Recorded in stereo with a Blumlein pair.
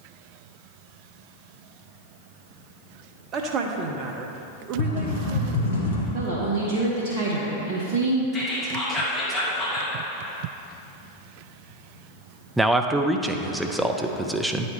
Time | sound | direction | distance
3.3 | a woman speaking | 35° right | 0.6 m
4.8 | a rattle | 65° left | 1.1 m
6.1 | a woman speaking | 45° right | 1.0 m
8.3 | whispering | 20° left | 1.8 m
12.6 | a man speaking | 5° right | 0.5 m